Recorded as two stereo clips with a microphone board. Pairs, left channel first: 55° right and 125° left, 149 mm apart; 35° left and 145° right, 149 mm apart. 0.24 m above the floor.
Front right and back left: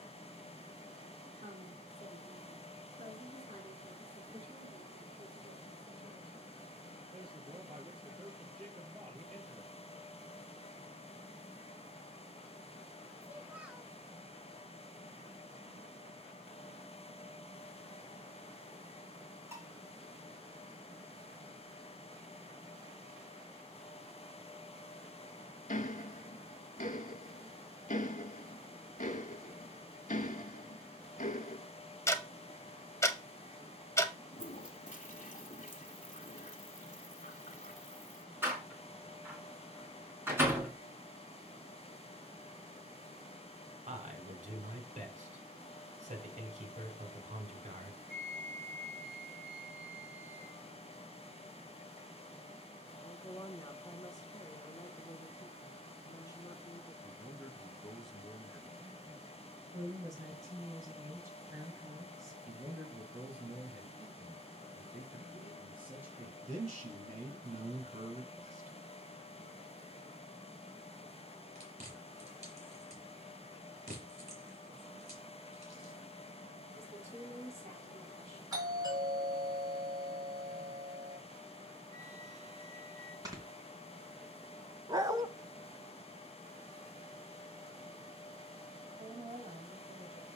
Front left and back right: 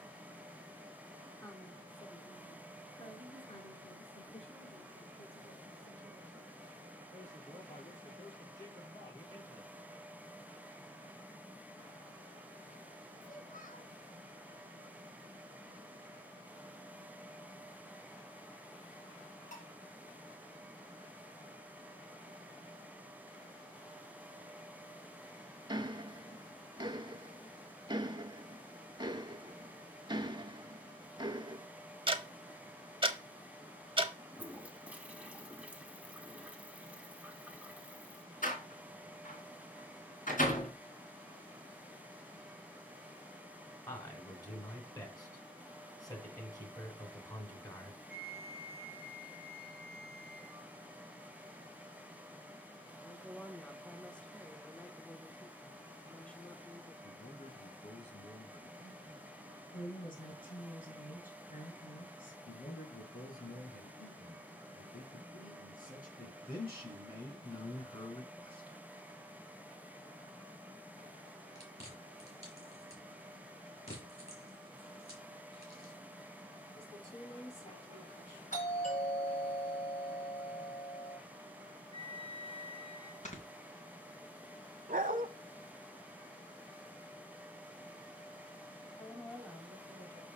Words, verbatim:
I will do my best, said the innkeeper of the Pontegard. I'll go on now, for I must hurry. I like the way they keep them, and I shall not be able to. I wondered who those men could be. Lily was nineteen years of age, nine months. He wondered what those men had eaten, that they could eat in such haste. Then she made known her request.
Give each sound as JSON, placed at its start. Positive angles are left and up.
{"t": 1.3, "sound": "a woman speaking", "azimuth_deg": 100, "distance_m": 2.0}
{"t": 7.1, "sound": "a man speaking", "azimuth_deg": 70, "distance_m": 4.5}
{"t": 13.2, "sound": "a child speaking", "azimuth_deg": 45, "distance_m": 2.5}
{"t": 19.5, "sound": "dishes clattering", "azimuth_deg": 55, "distance_m": 2.5}
{"t": 25.7, "sound": "ticking", "azimuth_deg": -85, "distance_m": 0.6}
{"t": 32.1, "sound": "ticking", "azimuth_deg": -115, "distance_m": 0.8}
{"t": 34.3, "sound": "a toilet flushing", "azimuth_deg": -65, "distance_m": 1.1}
{"t": 38.4, "sound": "a door slam", "azimuth_deg": 50, "distance_m": 2.5}
{"t": 43.9, "sound": "a man speaking", "azimuth_deg": 95, "distance_m": 2.5}
{"t": 48.1, "sound": "a flute", "azimuth_deg": -55, "distance_m": 1.4}
{"t": 53.0, "sound": "a woman speaking", "azimuth_deg": -40, "distance_m": 1.1}
{"t": 57.0, "sound": "a man speaking", "azimuth_deg": 30, "distance_m": 1.3}
{"t": 59.7, "sound": "a woman speaking", "azimuth_deg": 55, "distance_m": 5.5}
{"t": 62.5, "sound": "a man speaking", "azimuth_deg": 45, "distance_m": 4.5}
{"t": 66.4, "sound": "a man speaking", "azimuth_deg": 85, "distance_m": 3.5}
{"t": 71.5, "sound": "chewing", "azimuth_deg": 80, "distance_m": 4.0}
{"t": 76.8, "sound": "a woman speaking", "azimuth_deg": 75, "distance_m": 5.0}
{"t": 78.5, "sound": "a doorbell", "azimuth_deg": 60, "distance_m": 4.0}
{"t": 81.9, "sound": "a flute", "azimuth_deg": 80, "distance_m": 3.5}
{"t": 83.2, "sound": "snoring", "azimuth_deg": 65, "distance_m": 2.5}
{"t": 84.9, "sound": "a dog barking", "azimuth_deg": -170, "distance_m": 0.7}
{"t": 89.0, "sound": "a woman speaking", "azimuth_deg": 105, "distance_m": 2.0}